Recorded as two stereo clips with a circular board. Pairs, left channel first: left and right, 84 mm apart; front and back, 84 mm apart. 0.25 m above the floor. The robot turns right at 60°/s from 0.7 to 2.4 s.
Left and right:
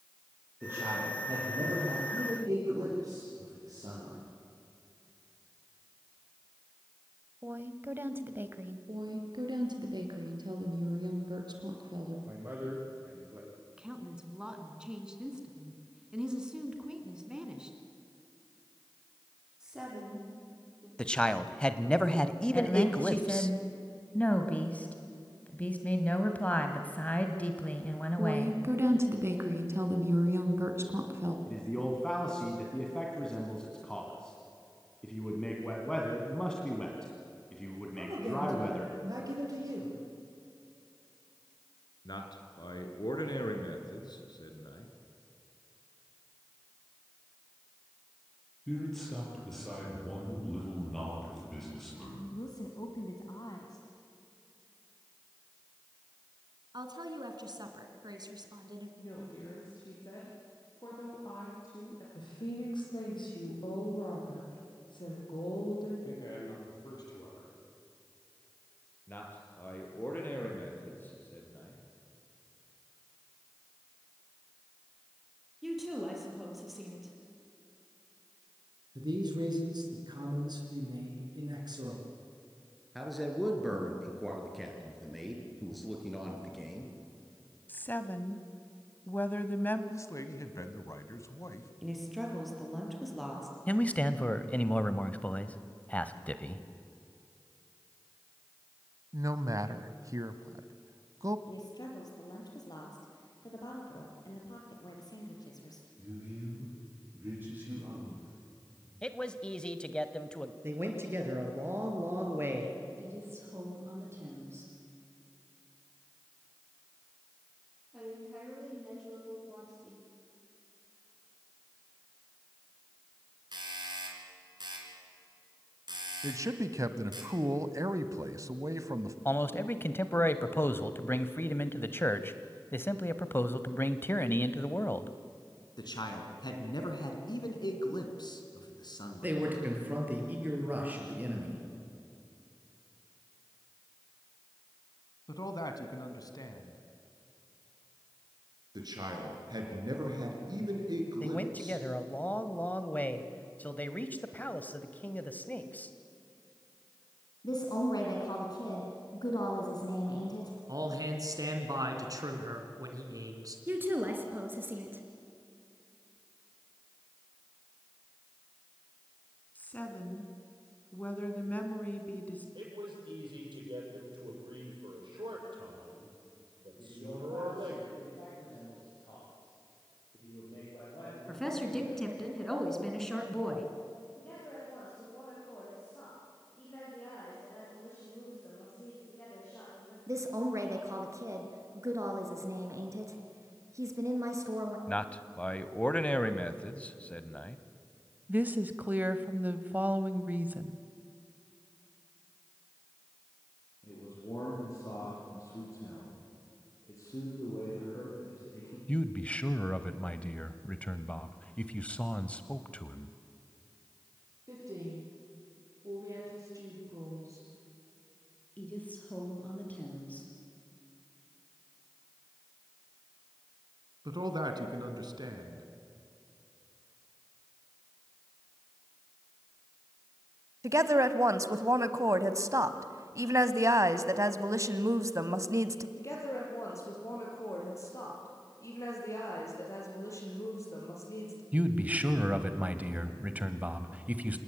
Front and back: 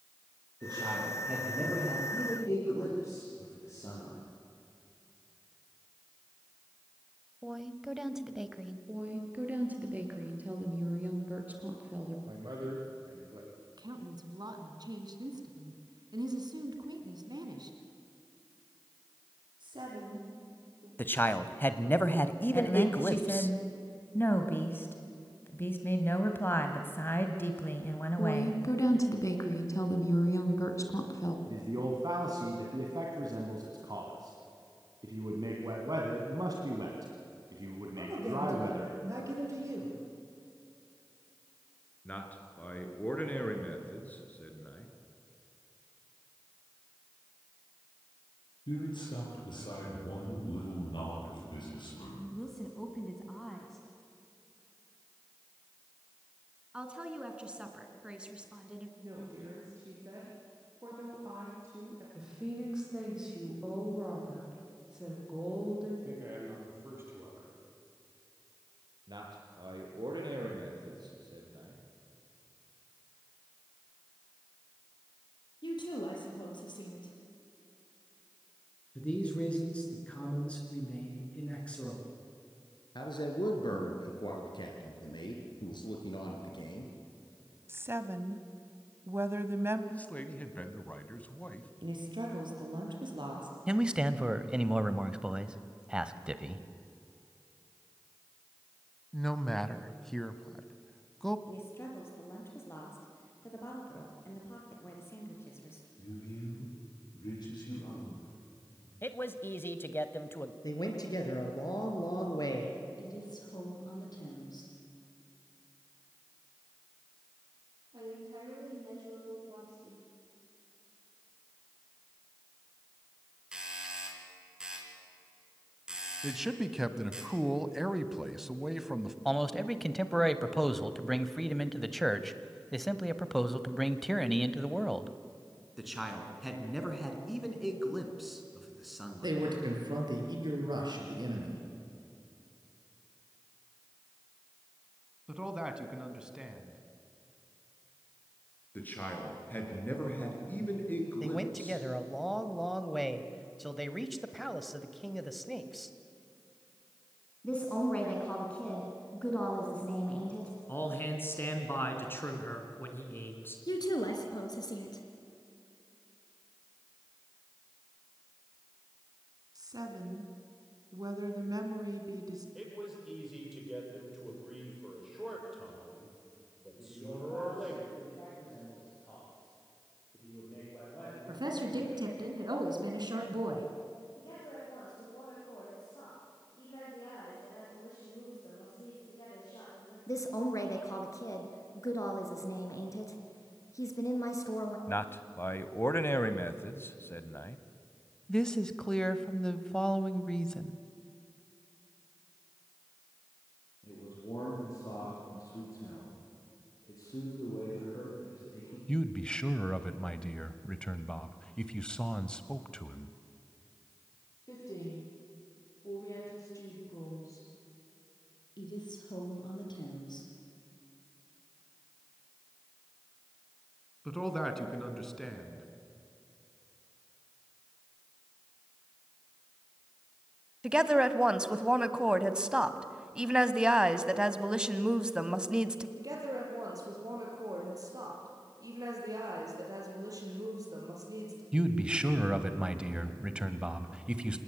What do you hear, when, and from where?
0.6 s a man speaking: 150° right, 6 m; by 4.2 s 50° right, 6 m
7.4 s a woman speaking: 100° right, 1.3 m
8.9 s a woman speaking: 110° right, 3.5 m
12.3 s a man speaking: 150° right, 8.5 m
13.8 s a woman speaking: 170° right, 3 m
19.6 s a woman speaking: 170° right, 9 m
21.0 s a man speaking: 25° left, 1.2 m
22.5 s a woman speaking: 35° left, 1.7 m
28.2 s a woman speaking: 40° right, 2.5 m
31.5 s a man speaking: 170° left, 2.5 m
38.0 s a man speaking: 130° right, 6.5 m
42.0 s a man speaking: 70° left, 3 m
48.7 s a man speaking: 5° left, 7 m
52.3 s a woman speaking: 85° left, 2 m
56.7 s a woman speaking: 105° right, 3 m
59.0 s a woman speaking: 130° left, 4.5 m
62.1 s a woman speaking: 100° left, 8 m
66.0 s a man speaking: 120° left, 6 m
69.1 s a man speaking: 155° left, 5 m
75.6 s a woman speaking: straight ahead, 6 m
79.0 s a man speaking: 75° right, 3.5 m
83.0 s a man speaking: straight ahead, 4 m
87.7 s a woman speaking: 145° left, 1.3 m
89.9 s a man speaking: 65° left, 1.6 m
91.8 s a woman speaking: straight behind, 5 m
93.7 s a man speaking: 125° left, 1.1 m
99.1 s a man speaking: 80° right, 1.2 m
101.5 s a woman speaking: 60° left, 5 m
106.0 s a man speaking: 25° right, 9.5 m
109.0 s a man speaking: 25° left, 1.1 m
110.6 s a man speaking: 30° right, 4 m
113.0 s a woman speaking: 35° right, 8 m
117.9 s a woman speaking: 170° right, 7.5 m
123.5 s a doorbell: 100° right, 4 m
126.2 s a man speaking: 95° right, 1.2 m
129.2 s a man speaking: 85° left, 1.1 m
135.8 s a man speaking: 90° left, 3.5 m
139.2 s a man speaking: 155° right, 5 m
145.3 s a man speaking: 105° left, 2 m
148.8 s a man speaking: 65° right, 4.5 m
151.2 s a man speaking: 85° left, 1.4 m
157.4 s a woman speaking: 75° left, 3 m
160.7 s a man speaking: 55° right, 3 m
163.7 s a woman speaking: 25° right, 3.5 m
169.6 s a woman speaking: 160° left, 3 m
172.6 s a man speaking: 95° right, 7.5 m
176.8 s a man speaking: 65° left, 7.5 m
181.3 s a woman speaking: 175° left, 3 m
184.2 s a woman speaking: 35° left, 8.5 m
190.1 s a woman speaking: 45° right, 3 m
194.9 s a man speaking: 30° left, 1.1 m
198.3 s a woman speaking: 65° right, 1.0 m
203.8 s a man speaking: 45° left, 7.5 m
208.9 s a man speaking: 55° left, 0.9 m
214.5 s a woman speaking: 45° right, 7 m
218.6 s a woman speaking: 20° left, 5.5 m
224.1 s a man speaking: 85° right, 2.5 m
230.6 s a woman speaking: 105° right, 1.2 m
236.0 s a woman speaking: 140° left, 6 m
241.5 s a man speaking: 120° right, 1.5 m